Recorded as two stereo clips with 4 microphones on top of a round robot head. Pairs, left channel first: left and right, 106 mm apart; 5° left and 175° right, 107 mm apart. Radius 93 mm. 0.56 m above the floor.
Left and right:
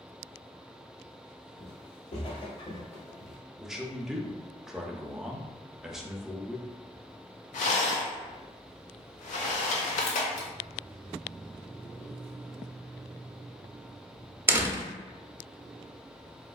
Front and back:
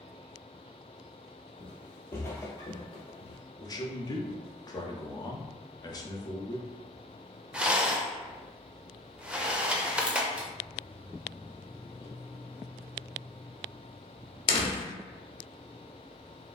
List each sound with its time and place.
1.6 s footsteps: 85° left, 1.3 m; by 3.4 s 10° right, 0.7 m
3.6 s a man speaking: 5° right, 0.7 m
7.5 s a rattle: 105° left, 0.5 m
14.5 s a door slam: 25° right, 0.6 m